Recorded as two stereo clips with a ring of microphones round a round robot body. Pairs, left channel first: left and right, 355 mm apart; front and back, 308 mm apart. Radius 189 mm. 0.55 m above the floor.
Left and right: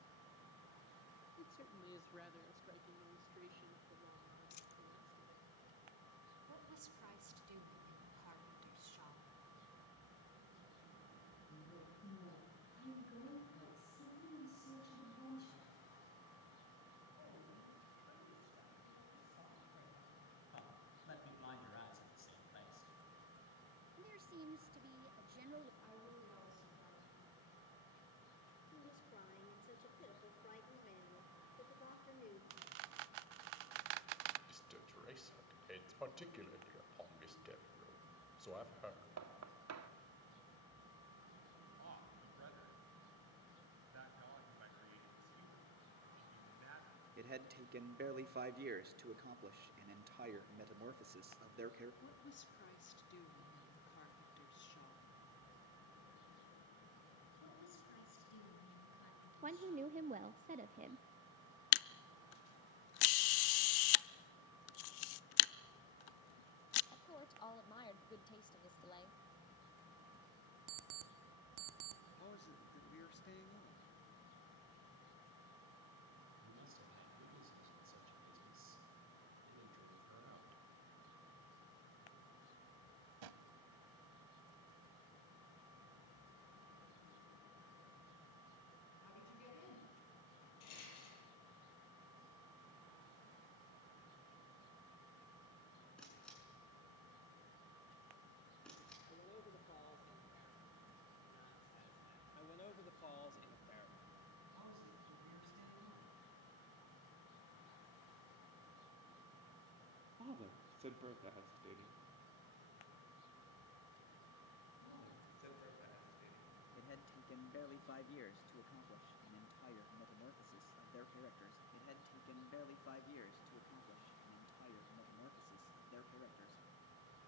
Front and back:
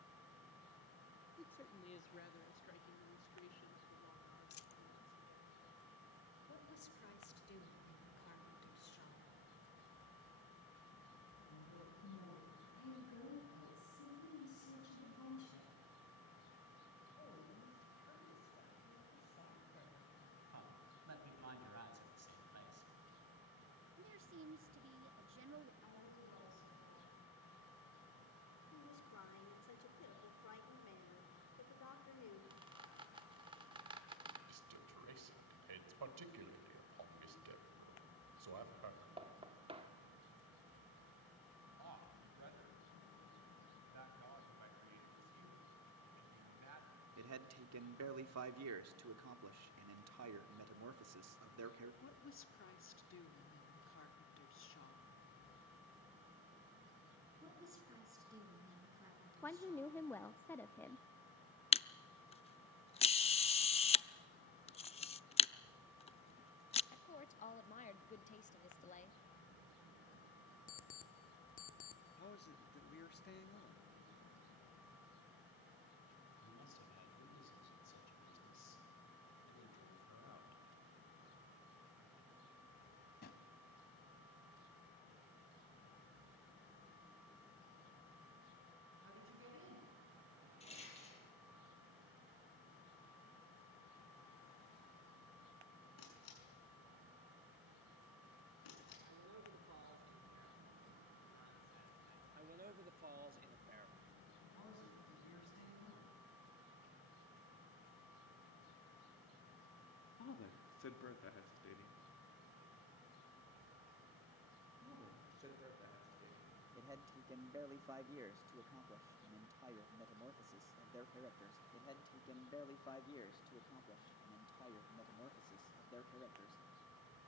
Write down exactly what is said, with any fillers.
It certainly is rather a striking illustration of the long arc of human development. What was Christ doing in the carpenter's shop? working on paper or simply in search of adventure. Oh, he was trying to start a new song program. Oh, let me blind your eyes in the same place. There seems to be a general. I was also there. He was crying in such a pitiful, frightened manner that the doctor knew. Mister Tracy depends particularly upon Miss Devereaux, so I've heard. Ah, Frederick. That dog you might lay in this evening. Thinking of that? It had taken barely five years to accomplish an entire metamorphosis of their character. What was Christ doing in the carpenter's shop? What was Christ doing in the carpenter's shop? One who knew him well said of him, At court, all admired the good taste of this delay. How is it that we are staying on? You must have had good reason for such a business. They've driven her out. How did you get in? I went over the falls in a barrel. Nonsense, man. I went over the falls in a barrel. How is it that we are staying on? Father, said Bertha, hesitating. Father, said Bertha, hesitating. It had taken barely five years to accomplish an entire metamorphosis of their characters. It had taken barely five years to accomplish an entire metamorphosis of their characters.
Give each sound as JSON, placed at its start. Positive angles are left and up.
{"t": 1.4, "sound": "a woman speaking", "azimuth_deg": 90, "distance_m": 1.0}
{"t": 4.5, "sound": "a dropped coin", "azimuth_deg": 50, "distance_m": 0.9}
{"t": 6.5, "sound": "a woman speaking", "azimuth_deg": -55, "distance_m": 2.5}
{"t": 11.5, "sound": "a woman speaking", "azimuth_deg": 25, "distance_m": 8.0}
{"t": 17.2, "sound": "a woman speaking", "azimuth_deg": 55, "distance_m": 4.5}
{"t": 20.5, "sound": "a man speaking", "azimuth_deg": 145, "distance_m": 5.0}
{"t": 24.0, "sound": "a woman speaking", "azimuth_deg": -145, "distance_m": 0.8}
{"t": 25.8, "sound": "a woman speaking", "azimuth_deg": 0, "distance_m": 8.5}
{"t": 28.7, "sound": "a woman speaking", "azimuth_deg": 25, "distance_m": 2.5}
{"t": 32.5, "sound": "a squeak", "azimuth_deg": -105, "distance_m": 0.6}
{"t": 34.5, "sound": "a man speaking", "azimuth_deg": 180, "distance_m": 3.0}
{"t": 39.2, "sound": "knocking", "azimuth_deg": -110, "distance_m": 1.4}
{"t": 41.8, "sound": "a man speaking", "azimuth_deg": -140, "distance_m": 3.5}
{"t": 47.2, "sound": "a man speaking", "azimuth_deg": -150, "distance_m": 1.2}
{"t": 52.0, "sound": "a woman speaking", "azimuth_deg": 40, "distance_m": 2.0}
{"t": 57.4, "sound": "a woman speaking", "azimuth_deg": 100, "distance_m": 7.0}
{"t": 59.4, "sound": "a woman speaking", "azimuth_deg": -70, "distance_m": 0.6}
{"t": 61.7, "sound": "a camera shutter", "azimuth_deg": 75, "distance_m": 0.5}
{"t": 66.9, "sound": "a woman speaking", "azimuth_deg": 30, "distance_m": 0.8}
{"t": 70.7, "sound": "an alarm clock", "azimuth_deg": -60, "distance_m": 0.9}
{"t": 72.2, "sound": "a man speaking", "azimuth_deg": 45, "distance_m": 1.0}
{"t": 76.4, "sound": "a man speaking", "azimuth_deg": -35, "distance_m": 4.0}
{"t": 83.2, "sound": "a drawer", "azimuth_deg": -65, "distance_m": 1.0}
{"t": 89.0, "sound": "a woman speaking", "azimuth_deg": 130, "distance_m": 7.5}
{"t": 90.6, "sound": "a rattle", "azimuth_deg": 70, "distance_m": 7.5}
{"t": 96.0, "sound": "a camera shutter", "azimuth_deg": 0, "distance_m": 7.0}
{"t": 99.1, "sound": "a man speaking", "azimuth_deg": 155, "distance_m": 2.0}
{"t": 102.4, "sound": "a man speaking", "azimuth_deg": 145, "distance_m": 1.2}
{"t": 104.5, "sound": "a man speaking", "azimuth_deg": -45, "distance_m": 6.0}
{"t": 110.2, "sound": "a woman speaking", "azimuth_deg": -25, "distance_m": 1.3}
{"t": 114.8, "sound": "a woman speaking", "azimuth_deg": 100, "distance_m": 8.5}
{"t": 116.8, "sound": "a man speaking", "azimuth_deg": 105, "distance_m": 0.7}
{"t": 121.7, "sound": "a man speaking", "azimuth_deg": 70, "distance_m": 1.2}